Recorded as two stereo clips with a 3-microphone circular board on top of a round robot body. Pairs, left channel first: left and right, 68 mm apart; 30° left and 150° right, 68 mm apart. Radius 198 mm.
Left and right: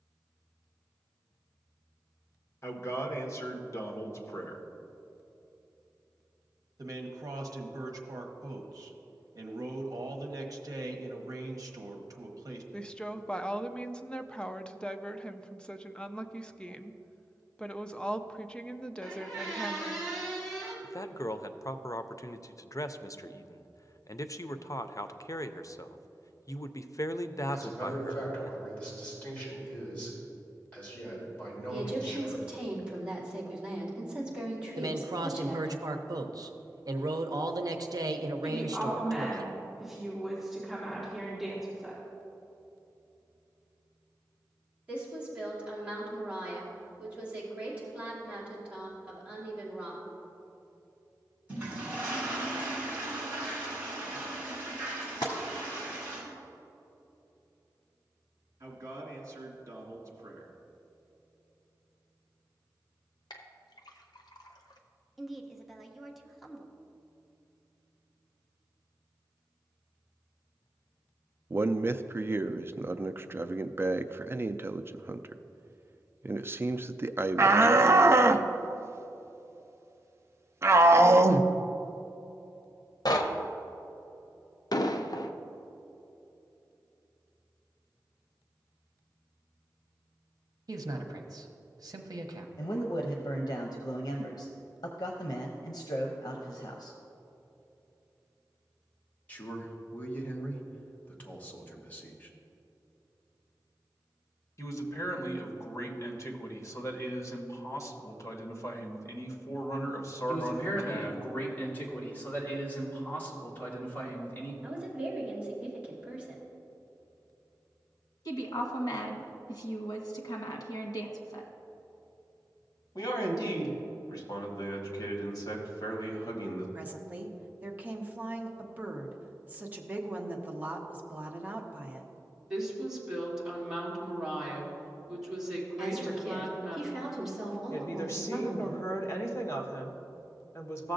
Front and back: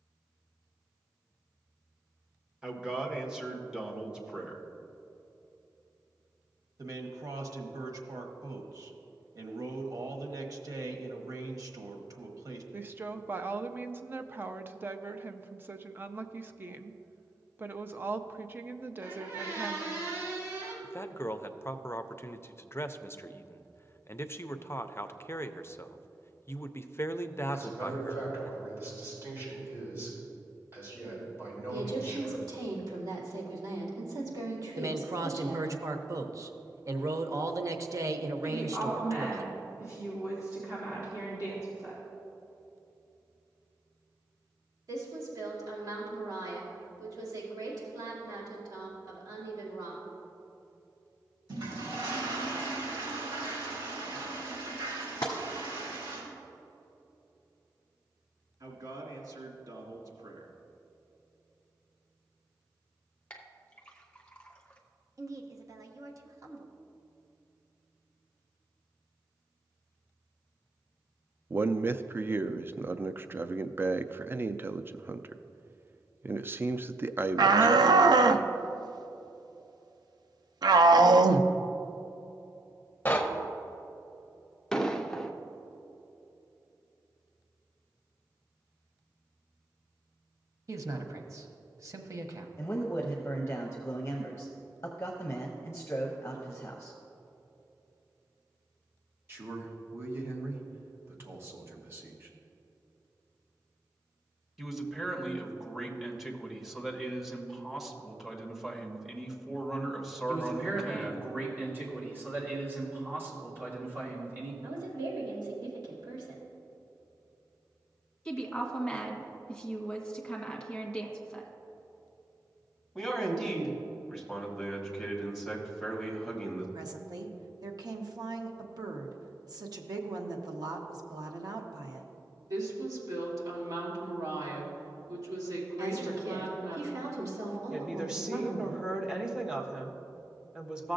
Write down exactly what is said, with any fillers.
How God answered Donald's prayer. The men crossed in birch bark boats and rowed all the next day in a rainstorm to a place. They strove by all the means in their power to divert him from such an unlucky scheme, but it was all preaching in the desert and hammering. If that girl had proper opportunity to dress, Mister Eden, and if she were taught how to carry herself, you would be fairly dazzled by her. As a matter of fact, however, this distinction is, as yet, by no means Egyptians sure. obtained from that sacred land incense-bearing trees. The men crossed in birch bark boats and rowed all the next day in a rainstorm to a place. If he was to come out here and dance with us. This was built on Mount Moriah, which was a great flat mountaintop of uneven rock. How God answered Donald's prayer. Indeed, Isabella, you are too humble. One myth per year is not an extravagant bag for any intelligent hunter, and it seems that the ivy... Ah! Oh! He is not a prince, simply a cow. And when the wood had burned down to glowing embers, up got the man and strode out of his house. Sure, will you, Henry? The tall soldier beseeched. He was apparently of great antiquity, so that it is impossible to identify him with any forerunner of Sauron. He was apparently of great antiquity, so that it is impossible to identify him with any... I was a very insignificant person. He'd be awful mad if you was to come out here and dance with us. We are indeed, responded the educated insect, fairly hugging the... Presently, there came flying a bird, such a big one that the lot was blotted out by it. This was built on Mount Moriah, which was a great... As for Kidd, he found himself all alone. He had neither seen nor heard anything of him, and was by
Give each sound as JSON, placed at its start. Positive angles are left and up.
{"t": 2.6, "sound": "a man speaking", "azimuth_deg": 135, "distance_m": 1.4}
{"t": 6.8, "sound": "a man speaking", "azimuth_deg": -120, "distance_m": 1.2}
{"t": 12.7, "sound": "a woman speaking", "azimuth_deg": 165, "distance_m": 0.6}
{"t": 19.0, "sound": "a squeak", "azimuth_deg": 175, "distance_m": 3.0}
{"t": 20.8, "sound": "a man speaking", "azimuth_deg": 70, "distance_m": 0.6}
{"t": 27.5, "sound": "a man speaking", "azimuth_deg": 160, "distance_m": 3.0}
{"t": 31.7, "sound": "a woman speaking", "azimuth_deg": -165, "distance_m": 2.5}
{"t": 34.8, "sound": "a man speaking", "azimuth_deg": -110, "distance_m": 0.8}
{"t": 38.4, "sound": "a woman speaking", "azimuth_deg": 180, "distance_m": 2.5}
{"t": 44.9, "sound": "a woman speaking", "azimuth_deg": -160, "distance_m": 2.5}
{"t": 51.5, "sound": "a toilet flushing", "azimuth_deg": -160, "distance_m": 2.5}
{"t": 55.2, "sound": "tapping", "azimuth_deg": 65, "distance_m": 0.8}
{"t": 58.6, "sound": "a man speaking", "azimuth_deg": -130, "distance_m": 2.0}
{"t": 63.3, "sound": "a clink", "azimuth_deg": 105, "distance_m": 0.8}
{"t": 65.2, "sound": "a woman speaking", "azimuth_deg": 180, "distance_m": 1.1}
{"t": 71.5, "sound": "a man speaking", "azimuth_deg": -115, "distance_m": 0.6}
{"t": 77.4, "sound": "a shout", "azimuth_deg": -140, "distance_m": 0.6}
{"t": 83.0, "sound": "knocking", "azimuth_deg": 95, "distance_m": 0.8}
{"t": 84.7, "sound": "an explosion", "azimuth_deg": 110, "distance_m": 0.5}
{"t": 90.7, "sound": "a man speaking", "azimuth_deg": -110, "distance_m": 1.1}
{"t": 92.6, "sound": "a man speaking", "azimuth_deg": 85, "distance_m": 0.7}
{"t": 99.3, "sound": "a man speaking", "azimuth_deg": 155, "distance_m": 1.3}
{"t": 104.6, "sound": "a man speaking", "azimuth_deg": 125, "distance_m": 1.5}
{"t": 110.3, "sound": "a man speaking", "azimuth_deg": 155, "distance_m": 2.5}
{"t": 114.6, "sound": "a woman speaking", "azimuth_deg": -160, "distance_m": 1.9}
{"t": 118.2, "sound": "a woman speaking", "azimuth_deg": 110, "distance_m": 1.6}
{"t": 123.0, "sound": "a man speaking", "azimuth_deg": 120, "distance_m": 1.8}
{"t": 126.8, "sound": "a woman speaking", "azimuth_deg": -155, "distance_m": 1.1}
{"t": 132.5, "sound": "a woman speaking", "azimuth_deg": -170, "distance_m": 2.5}
{"t": 135.8, "sound": "a woman speaking", "azimuth_deg": -175, "distance_m": 2.5}
{"t": 137.7, "sound": "a woman speaking", "azimuth_deg": 135, "distance_m": 1.3}